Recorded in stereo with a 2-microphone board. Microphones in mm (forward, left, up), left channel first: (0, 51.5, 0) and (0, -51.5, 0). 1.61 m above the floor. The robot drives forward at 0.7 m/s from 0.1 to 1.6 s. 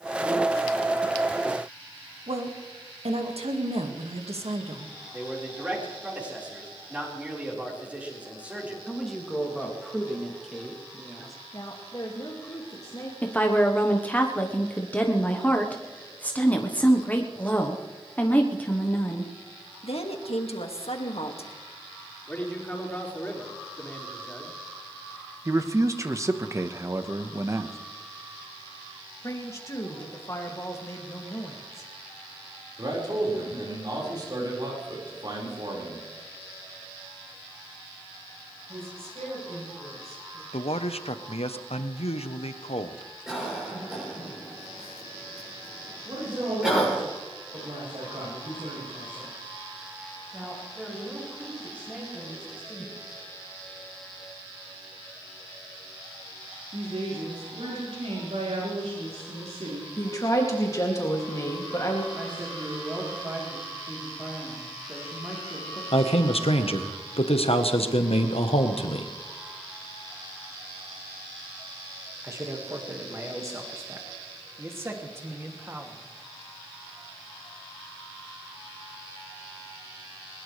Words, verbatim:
Well, and I will tell you now when I have decided on. They were the direct predecessors, not merely of our physicians and surgeons. How would you go about proving it, Kate? He asked. Now, there is no proof that Snape... If I were a Roman Catholic and could deaden my heart, stun it with some great blow, I might become a nun. Then it came to a sudden halt. Where did you come across the river? Demanded the judge. He refused to reciprocate, however, when asked. Strange, too, that the fireballs made no noise. So I told him, and off he started Hotfoot to find the foreman. His scared inquiries. The water struck me as unusually cold. What is it all about? Now, there are little creatures that Snape knows extinct. These agents were entertained by abolitionists in the city. He tried to be gentle with me, but I, I said we were well provided with food and firearms, so he might feel... I came a stranger, but this house has been made a home to me. I should have forfeited my own self-respect. He is second to me in power.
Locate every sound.
2.3 s a woman speaking: 80° right, 1.9 m
5.1 s a man speaking: 15° right (ahead or behind), 4.5 m
8.9 s a woman speaking: centre (ahead or behind), 2.5 m
11.5 s a woman speaking: 40° left (ahead or behind), 2 m
13.2 s a woman speaking: 15° left (ahead or behind), 1.2 m
19.8 s a woman speaking: 75° left (ahead or behind), 2 m
22.3 s a man speaking: 15° left (ahead or behind), 5 m
25.4 s a man speaking: 30° right (ahead or behind), 1.1 m
29.2 s a man speaking: 30° left (ahead or behind), 2.5 m
32.8 s a man speaking: 40° right (ahead or behind), 5 m
38.7 s a woman speaking: 85° right, 9.5 m
40.5 s a man speaking: 80° left, 0.9 m
43.3 s a cough: 5° right (ahead or behind), 7 m
46.0 s a man speaking: 55° right (ahead or behind), 9.5 m
50.3 s a woman speaking: 10° right (ahead or behind), 7 m
56.7 s a woman speaking: 85° right, 4.5 m
60.0 s a woman speaking: 35° left (ahead or behind), 2.5 m
62.1 s a woman speaking: 20° right (ahead or behind), 3.5 m
65.9 s a man speaking: 70° left (ahead or behind), 1.2 m
72.2 s a man speaking: 30° right (ahead or behind), 1.9 m
74.6 s a man speaking: 25° right (ahead or behind), 2.5 m